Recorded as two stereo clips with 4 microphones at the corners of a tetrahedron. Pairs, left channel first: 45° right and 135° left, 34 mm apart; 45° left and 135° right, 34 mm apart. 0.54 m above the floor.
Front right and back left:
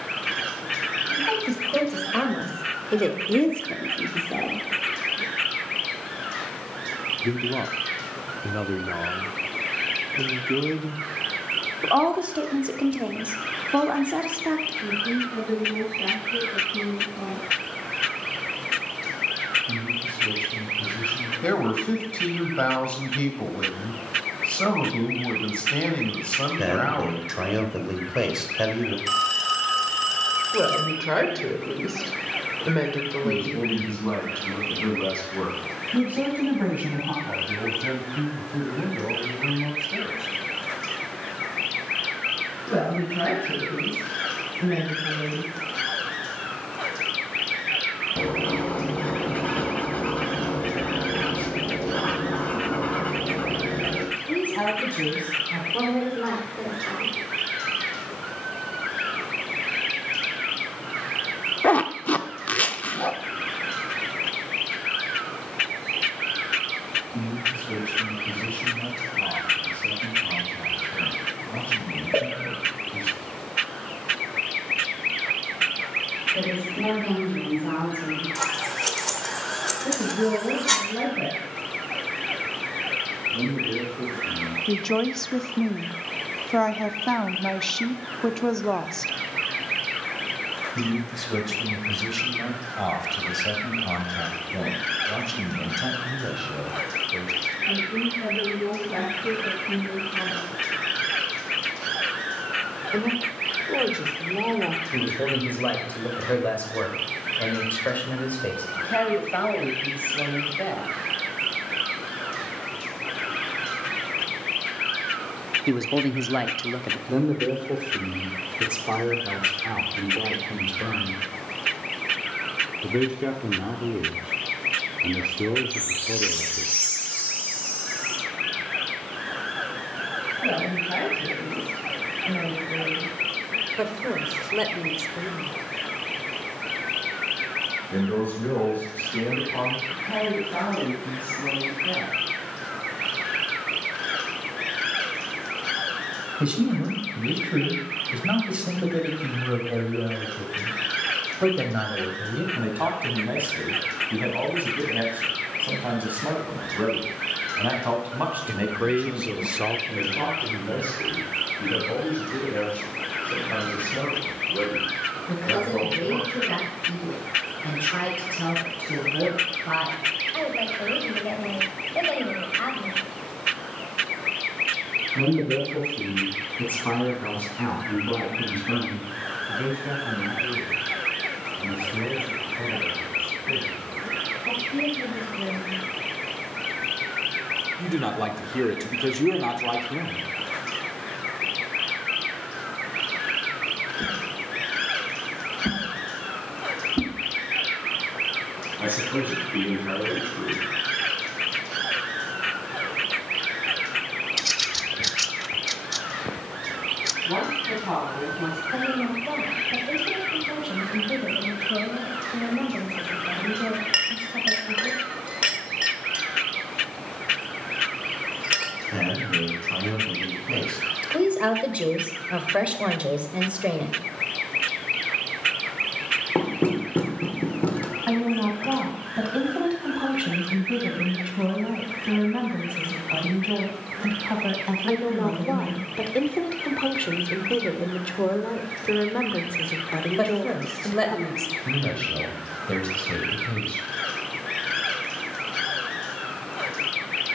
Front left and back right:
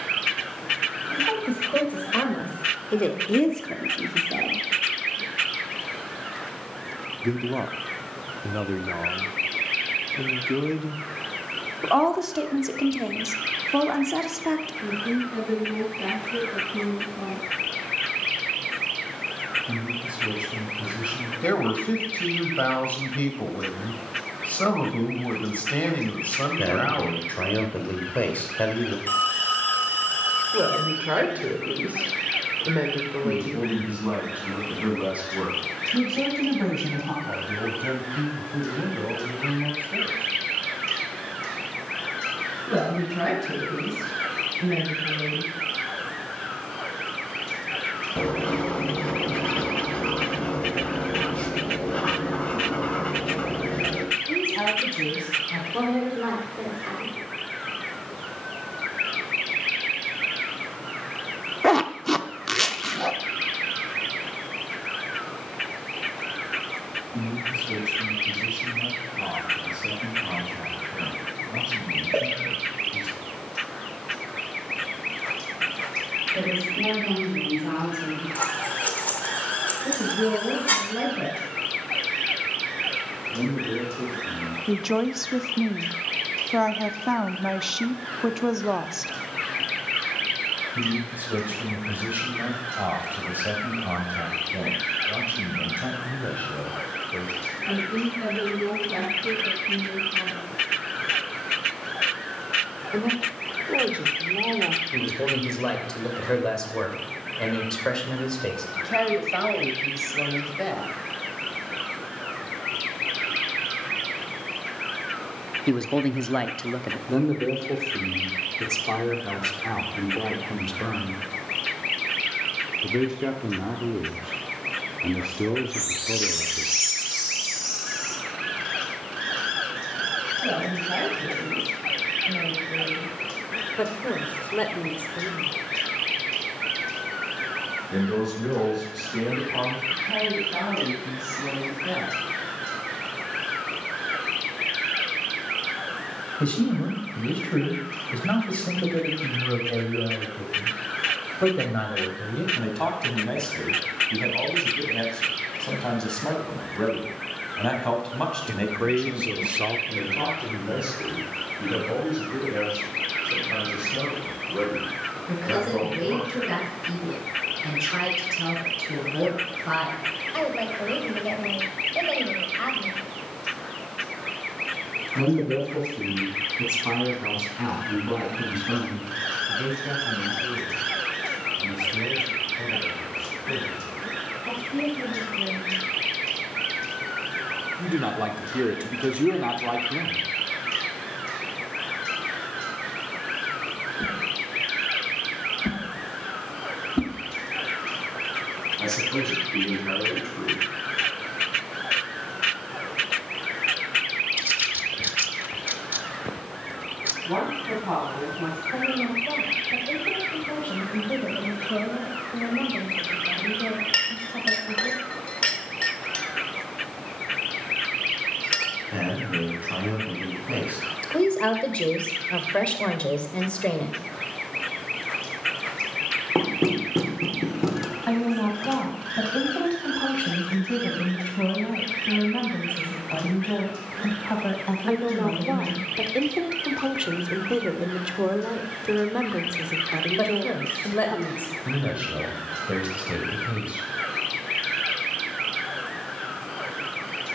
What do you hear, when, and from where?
1.1 s a woman speaking: 40° left, 3.5 m; by 4.7 s 95° right, 1.5 m
7.2 s a man speaking: 90° right, 0.6 m
11.8 s a woman speaking: 150° left, 1.1 m
14.8 s a woman speaking: 70° right, 8 m
19.7 s a man speaking: 80° right, 5.5 m
21.4 s a man speaking: 5° left, 2.5 m
26.6 s a man speaking: 65° left, 2.5 m
29.1 s a phone ringing: 45° left, 3 m
30.5 s a woman speaking: 125° right, 2 m
33.2 s a man speaking: 95° right, 5.5 m
35.9 s a woman speaking: 150° left, 2.5 m
37.2 s a man speaking: 155° right, 2.5 m
42.7 s a woman speaking: 35° right, 7 m
48.2 s writing: 10° right, 1.7 m
54.2 s a woman speaking: 10° right, 3.5 m
55.7 s a woman speaking: 110° right, 1.9 m
61.6 s a zipper: 35° right, 0.6 m
67.1 s a man speaking: 70° right, 8 m
72.1 s a pop: 20° right, 8 m
76.3 s a woman speaking: 75° right, 8.5 m
78.3 s scissors: 35° left, 1.3 m
79.8 s a woman speaking: 70° right, 8.5 m
83.3 s a man speaking: 80° right, 7 m
84.7 s a woman speaking: 85° right, 0.6 m
90.8 s a man speaking: 130° right, 3 m
96.0 s a man speaking: 60° left, 2.5 m
97.7 s a woman speaking: 25° right, 6.5 m
102.9 s a woman speaking: 165° right, 1.5 m
104.9 s a man speaking: 25° right, 2.5 m
108.8 s a woman speaking: 45° right, 2 m
115.7 s a man speaking: 25° left, 0.7 m
117.1 s a man speaking: 105° left, 1.7 m
122.8 s a man speaking: 165° left, 1.0 m
125.7 s a chime: 55° right, 6 m
130.4 s a woman speaking: 70° right, 3.5 m
133.8 s a woman speaking: 65° left, 1.5 m
137.9 s a man speaking: 50° right, 7 m
139.9 s a woman speaking: 65° right, 3.5 m
146.4 s a man speaking: 90° left, 3 m
152.6 s a man speaking: 110° left, 3 m
158.5 s a man speaking: straight behind, 0.9 m
159.9 s a man speaking: 80° right, 8 m
165.3 s a woman speaking: 65° right, 7 m
170.3 s a woman speaking: 20° right, 3.5 m
175.2 s a man speaking: 75° right, 4 m
179.5 s a man speaking: 150° left, 4 m
184.4 s a woman speaking: 75° right, 7 m
187.8 s a man speaking: 115° right, 1.3 m
194.0 s a whoosh: 40° left, 1.5 m
198.8 s a man speaking: 115° left, 4.5 m
204.4 s a bird: 135° right, 0.7 m
207.2 s a woman speaking: 165° right, 3.5 m
208.7 s a woman speaking: 70° left, 2 m
213.9 s a clink: 90° left, 1.2 m
218.9 s a man speaking: 105° right, 4.5 m
221.0 s a woman speaking: 90° left, 1.6 m
226.3 s knocking: 60° right, 1.3 m
228.1 s a woman speaking: 85° left, 3.5 m
234.9 s a woman speaking: 85° right, 1.2 m
240.2 s a woman speaking: 30° left, 2.5 m
241.7 s a man speaking: 90° right, 3 m